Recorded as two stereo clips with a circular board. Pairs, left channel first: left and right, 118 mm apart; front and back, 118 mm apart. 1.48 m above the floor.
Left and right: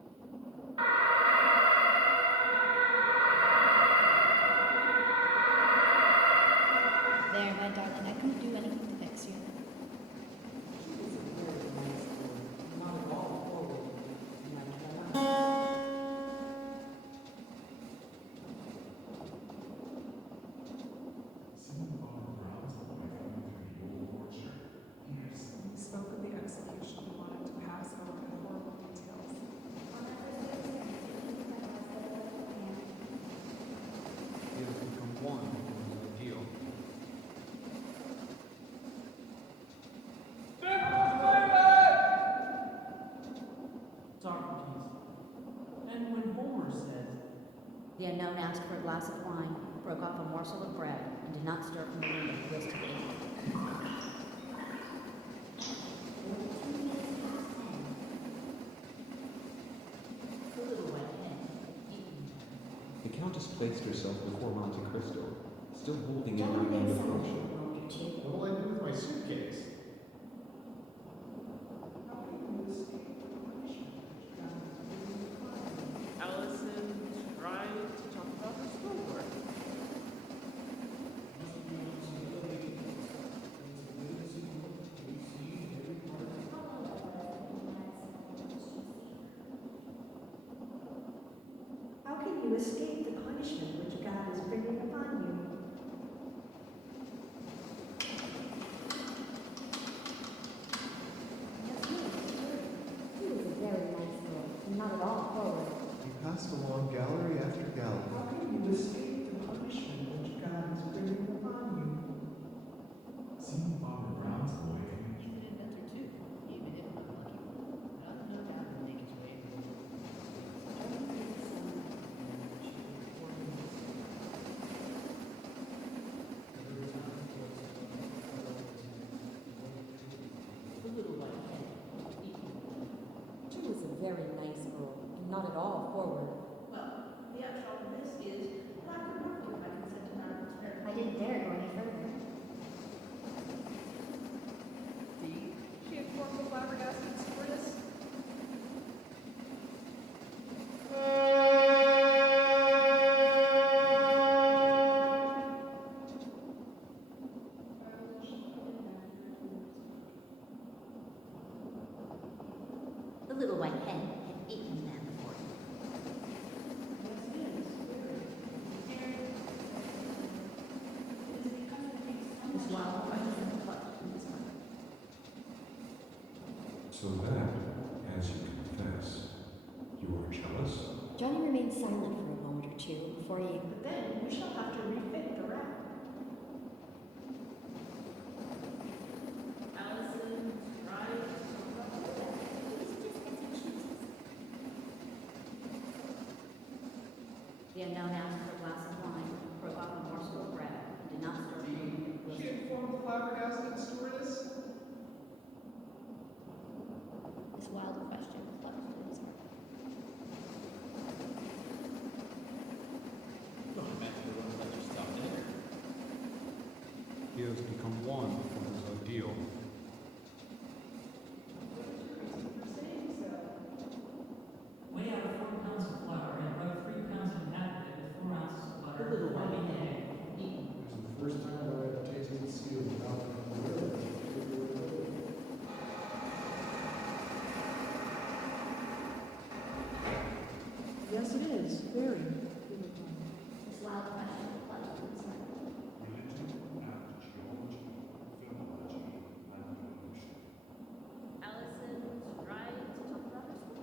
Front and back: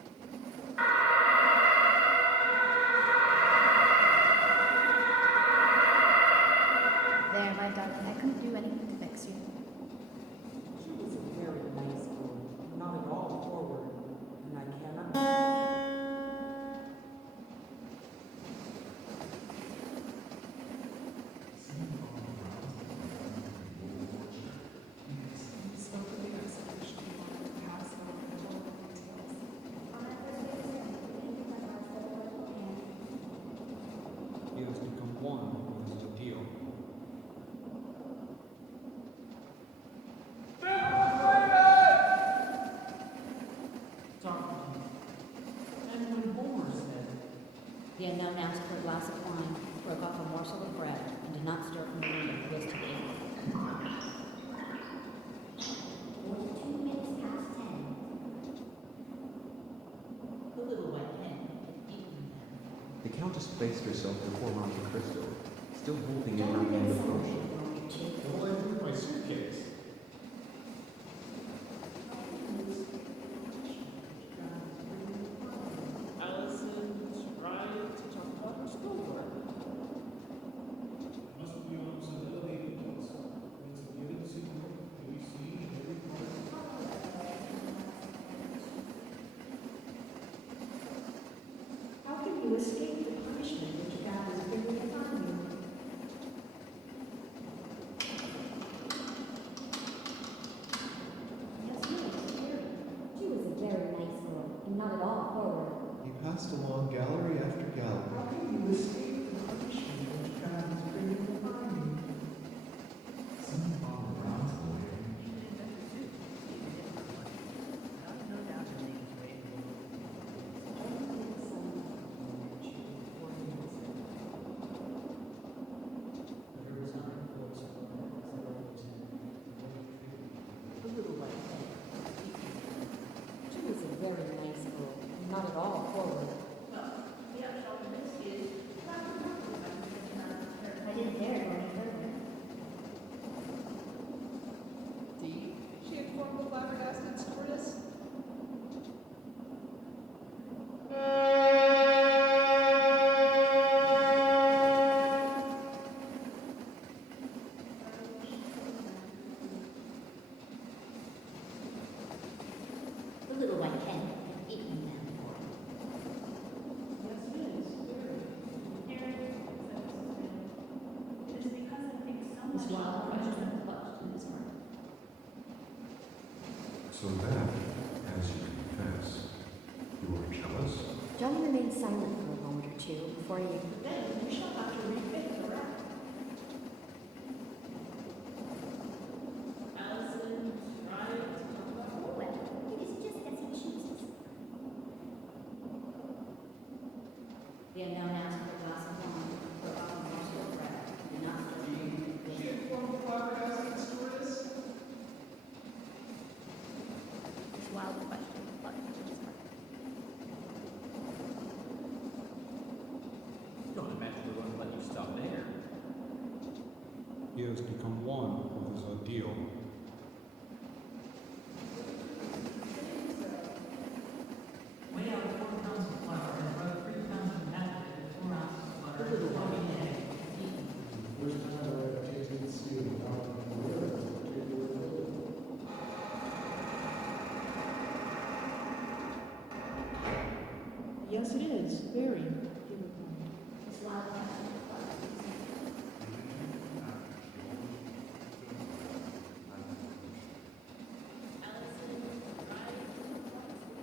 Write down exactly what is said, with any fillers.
There, my darling, I couldn't do anything to vex you. She wasn't very nice, not at all forward, and I cannot. The unknown asked for a glass of wine, broke off a morsel of bread, and did not stir from the window close to the inn. The Countess placed herself before Monte Cristo, still holding in her hand the brooch. What will I do with my suitcase? Escape the punishment which God is bringing upon you. That's me, he was a very nice boy, and not at all forward. He passed along gallery after gallery. How can you escape the punishment which God is bringing upon you? Some Farmer Brown's boy. Very nice girl, and not at all forward. Well, the upshot of this is I didn't dare go any further. See, she informed the flabbergasted stewardess. The little white hen had eaten them for him. Yes, it is. Very. It is because I think so much. This wild president clutched in his mother. So that, as you confess, you are jealous? John remained silent for a moment or two before he... But then you shall have to refit the rack. The unknown asked for a glass of wine, broke off a morsel of bread, and not stir from the window. She informed the flabbergasted stewardess. This wild question plucked into his heart. Don't imagine you're going to let your stuff there. He has become one from his ordeal. Way out of four pounds of flour and about three pounds of nata and four ounces of butter. A little white egg. The first time I ever tasted steel without the river. Yes, it is. Very. It's wild passion.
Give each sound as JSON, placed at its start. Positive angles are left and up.
{"t": 0.8, "sound": "an alarm", "azimuth_deg": -100, "distance_m": 1.1}
{"t": 7.3, "sound": "a woman speaking", "azimuth_deg": -115, "distance_m": 0.6}
{"t": 10.8, "sound": "a woman speaking", "azimuth_deg": 115, "distance_m": 1.2}
{"t": 15.1, "sound": "a guitar", "azimuth_deg": -60, "distance_m": 1.4}
{"t": 21.6, "sound": "a man speaking", "azimuth_deg": -135, "distance_m": 1.8}
{"t": 25.6, "sound": "a woman speaking", "azimuth_deg": 155, "distance_m": 1.0}
{"t": 29.9, "sound": "a woman speaking", "azimuth_deg": -120, "distance_m": 1.0}
{"t": 34.5, "sound": "a man speaking", "azimuth_deg": 165, "distance_m": 0.9}
{"t": 40.6, "sound": "a shout", "azimuth_deg": -60, "distance_m": 1.2}
{"t": 44.2, "sound": "a man speaking", "azimuth_deg": -140, "distance_m": 1.1}
{"t": 48.0, "sound": "a woman speaking", "azimuth_deg": -35, "distance_m": 0.7}
{"t": 52.0, "sound": "a gasp", "azimuth_deg": 150, "distance_m": 3.0}
{"t": 56.2, "sound": "a woman speaking", "azimuth_deg": -80, "distance_m": 2.0}
{"t": 60.6, "sound": "a woman speaking", "azimuth_deg": -155, "distance_m": 1.5}
{"t": 63.0, "sound": "a man speaking", "azimuth_deg": 120, "distance_m": 0.6}
{"t": 66.4, "sound": "a woman speaking", "azimuth_deg": 135, "distance_m": 2.0}
{"t": 68.2, "sound": "a man speaking", "azimuth_deg": -145, "distance_m": 1.2}
{"t": 72.1, "sound": "a woman speaking", "azimuth_deg": 145, "distance_m": 2.5}
{"t": 76.2, "sound": "a woman speaking", "azimuth_deg": 10, "distance_m": 0.6}
{"t": 81.2, "sound": "a man speaking", "azimuth_deg": 150, "distance_m": 3.0}
{"t": 86.5, "sound": "a woman speaking", "azimuth_deg": -140, "distance_m": 1.3}
{"t": 92.0, "sound": "a woman speaking", "azimuth_deg": -30, "distance_m": 1.7}
{"t": 98.0, "sound": "typing on a keyboard", "azimuth_deg": 45, "distance_m": 0.7}
{"t": 101.6, "sound": "a woman speaking", "azimuth_deg": 165, "distance_m": 1.4}
{"t": 103.2, "sound": "a woman speaking", "azimuth_deg": 155, "distance_m": 0.5}
{"t": 106.0, "sound": "a man speaking", "azimuth_deg": -155, "distance_m": 1.0}
{"t": 108.1, "sound": "a woman speaking", "azimuth_deg": -70, "distance_m": 2.5}
{"t": 113.4, "sound": "a man speaking", "azimuth_deg": -125, "distance_m": 1.6}
{"t": 115.2, "sound": "a man speaking", "azimuth_deg": 110, "distance_m": 0.7}
{"t": 120.8, "sound": "a woman speaking", "azimuth_deg": -100, "distance_m": 1.6}
{"t": 126.5, "sound": "a man speaking", "azimuth_deg": 155, "distance_m": 1.5}
{"t": 130.8, "sound": "a woman speaking", "azimuth_deg": 125, "distance_m": 0.6}
{"t": 133.5, "sound": "a woman speaking", "azimuth_deg": -45, "distance_m": 0.7}
{"t": 136.7, "sound": "a woman speaking", "azimuth_deg": 145, "distance_m": 2.5}
{"t": 140.8, "sound": "a woman speaking", "azimuth_deg": -10, "distance_m": 0.8}
{"t": 145.2, "sound": "a woman speaking", "azimuth_deg": 160, "distance_m": 0.6}
{"t": 150.9, "sound": "a violin", "azimuth_deg": -35, "distance_m": 1.4}
{"t": 157.8, "sound": "a woman speaking", "azimuth_deg": -80, "distance_m": 2.0}
{"t": 163.3, "sound": "a woman speaking", "azimuth_deg": 5, "distance_m": 0.9}
{"t": 167.0, "sound": "a woman speaking", "azimuth_deg": 115, "distance_m": 1.2}
{"t": 168.9, "sound": "a woman speaking", "azimuth_deg": -105, "distance_m": 2.5}
{"t": 172.5, "sound": "a woman speaking", "azimuth_deg": 165, "distance_m": 1.1}
{"t": 176.9, "sound": "a man speaking", "azimuth_deg": -105, "distance_m": 1.3}
{"t": 181.2, "sound": "a woman speaking", "azimuth_deg": 110, "distance_m": 0.7}
{"t": 183.7, "sound": "a woman speaking", "azimuth_deg": 160, "distance_m": 1.5}
{"t": 189.8, "sound": "a woman speaking", "azimuth_deg": -165, "distance_m": 1.6}
{"t": 192.0, "sound": "a woman speaking", "azimuth_deg": -75, "distance_m": 1.1}
{"t": 197.7, "sound": "a woman speaking", "azimuth_deg": -10, "distance_m": 1.2}
{"t": 201.6, "sound": "a woman speaking", "azimuth_deg": 170, "distance_m": 2.5}
{"t": 207.6, "sound": "a woman speaking", "azimuth_deg": 80, "distance_m": 0.5}
{"t": 213.7, "sound": "a man speaking", "azimuth_deg": 65, "distance_m": 0.9}
{"t": 217.4, "sound": "a man speaking", "azimuth_deg": -170, "distance_m": 0.7}
{"t": 221.7, "sound": "a woman speaking", "azimuth_deg": -85, "distance_m": 2.5}
{"t": 224.9, "sound": "a man speaking", "azimuth_deg": -100, "distance_m": 2.5}
{"t": 229.0, "sound": "a woman speaking", "azimuth_deg": -155, "distance_m": 1.0}
{"t": 230.8, "sound": "a man speaking", "azimuth_deg": -25, "distance_m": 2.0}
{"t": 235.7, "sound": "a squeak", "azimuth_deg": -145, "distance_m": 1.7}
{"t": 241.0, "sound": "a woman speaking", "azimuth_deg": 25, "distance_m": 0.7}
{"t": 243.7, "sound": "a woman speaking", "azimuth_deg": 175, "distance_m": 1.6}
{"t": 246.0, "sound": "a man speaking", "azimuth_deg": -75, "distance_m": 1.4}
{"t": 251.4, "sound": "a woman speaking", "azimuth_deg": -170, "distance_m": 0.8}